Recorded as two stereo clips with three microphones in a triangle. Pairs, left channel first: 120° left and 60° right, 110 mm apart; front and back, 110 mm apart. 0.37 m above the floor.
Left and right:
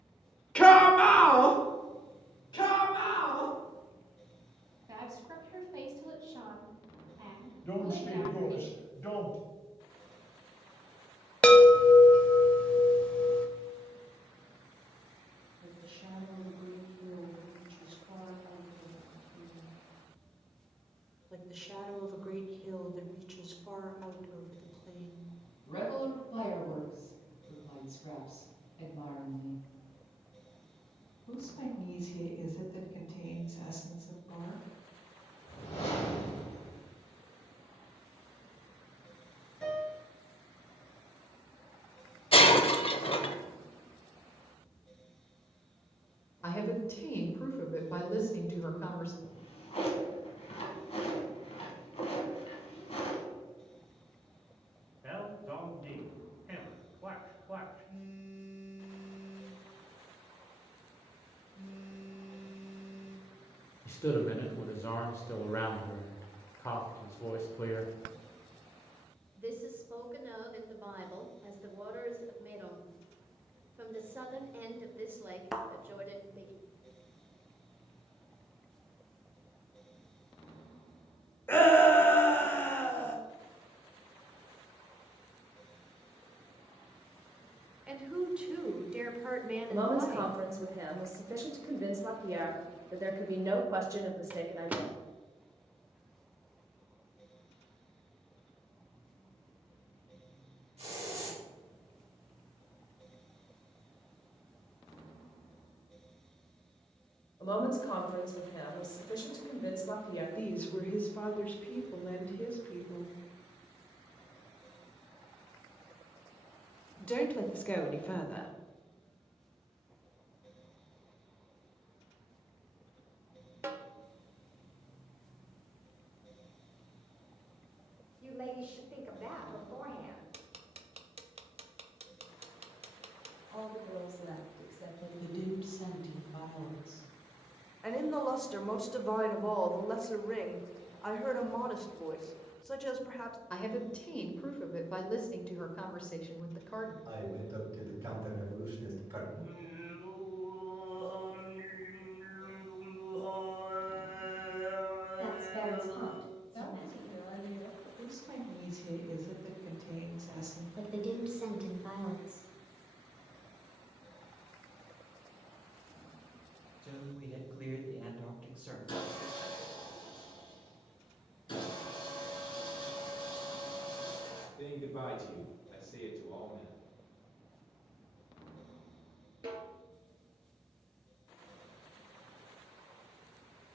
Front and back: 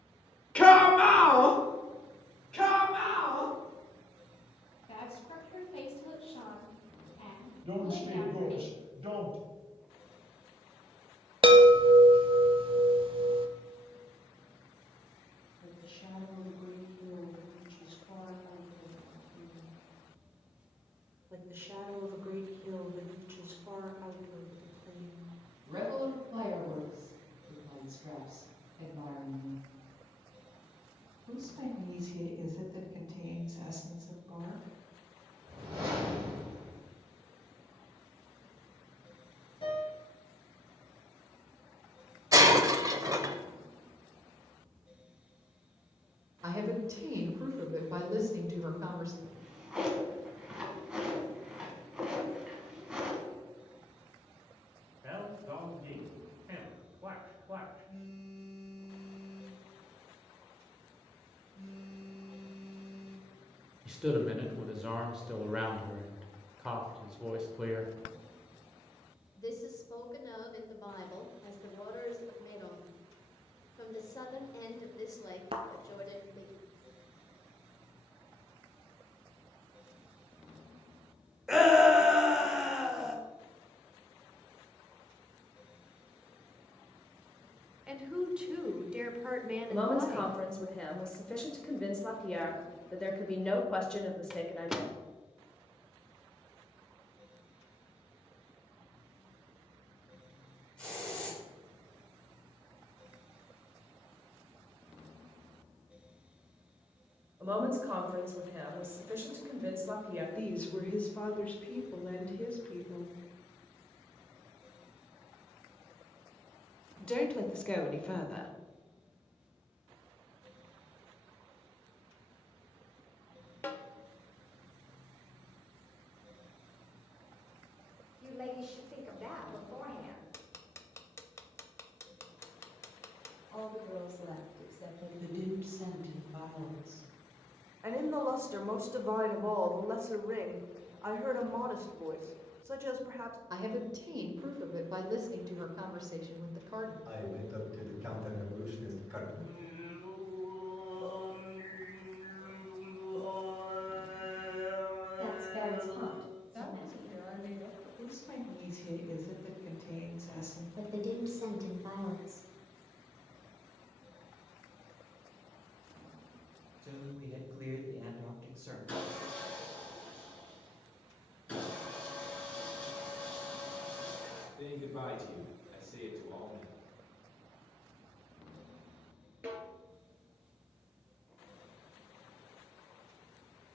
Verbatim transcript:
Come on! Come on! Babs scrubbed her face till it shone, and don't stay yours. Don't. Like the shadow of a great hill which was far out over the plain. Like the shadow of a great hill that reaches far out over the plain. Regular fireworks, replied Scraps, admiringly. Whose magnesia is it that contains essence of bark? I have obtained proof of it by listening to her conversation. L, dog, D, hammer, flash, flash. He stood a minute with his arms still around her and coughed, his voice clear. This is spoken of in the Bible as the waters of Merom, from the southern end of this lake that Jordan begins. And who, too, dare part man and boy? A moment's conference with him was sufficient to convince Lapierre that there could be no question of mistaken identity. A moment's conference with him was sufficient to convince Lapierre. These were his father's people and his people. Don't let this go any further. You ladies should think of that beforehand. All the girls left except the dim scented violets. And in the lustre most divine of all, the lesser ring, I heard a modest voice, such as perhaps I have obtained proof of it by listening to her conversation with the cardinal. I went up to the counter-revolutionist cardinal. That's Babs' aunt. Whose magnesia is it that contains essence? But the dim scent in violets. Soon we had cleared the Antarctic Circle. Saying goodbye to you, I say it to all men.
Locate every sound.
0.6 s a shout: 60° left, 1.0 m
2.5 s a shout: 80° left, 2.5 m
4.9 s a woman speaking: 5° right, 2 m
7.6 s a man speaking: 175° right, 2 m
11.4 s a chime: 165° right, 0.6 m
15.6 s a woman speaking: 30° right, 1.8 m
21.3 s a woman speaking: 145° right, 1.2 m
25.7 s a woman speaking: 145° left, 3 m
31.3 s a woman speaking: 135° left, 2.5 m
35.5 s a whoosh: 135° left, 3 m
39.6 s a piano: 40° left, 2.5 m
42.3 s breaking glass: 130° left, 0.5 m
46.4 s a woman speaking: 165° left, 1.5 m
49.2 s a drawer: 100° left, 1.4 m
55.0 s a man speaking: 120° right, 1.8 m
57.9 s a phone buzzing: 15° left, 3 m
63.9 s a man speaking: 105° left, 0.9 m
69.4 s a woman speaking: 5° right, 1.0 m
75.5 s a thud: 150° right, 0.8 m
81.5 s a shout: 105° left, 1.1 m
87.9 s a woman speaking: 120° right, 0.8 m
89.7 s a woman speaking: 75° right, 0.8 m
94.3 s a microwave: 100° right, 0.6 m
100.8 s a hiss: 80° right, 3.5 m
107.4 s a woman speaking: 125° left, 1.5 m
110.3 s a woman speaking: 60° left, 1.3 m
117.0 s a woman speaking: 65° left, 0.8 m
123.6 s a snare drum: 40° right, 0.7 m
128.2 s a woman speaking: 105° right, 1.3 m
130.3 s ticking: 65° right, 0.6 m
133.5 s a woman speaking: 35° right, 3 m
135.0 s a woman speaking: 120° left, 2 m
137.8 s a woman speaking: 155° right, 0.8 m
143.5 s a woman speaking: 165° right, 1.0 m
147.1 s a man speaking: 105° right, 3 m
149.3 s singing: 5° left, 3 m
155.2 s a woman speaking: 155° left, 2.5 m
156.5 s a woman speaking: 95° left, 1.7 m
158.0 s a woman speaking: 50° right, 1.6 m
160.8 s a woman speaking: 135° right, 1.6 m
166.8 s a man speaking: 130° right, 1.6 m
168.9 s sawing: 80° left, 1.9 m
174.6 s a man speaking: 70° left, 3.5 m
179.4 s a snare drum: 105° right, 2 m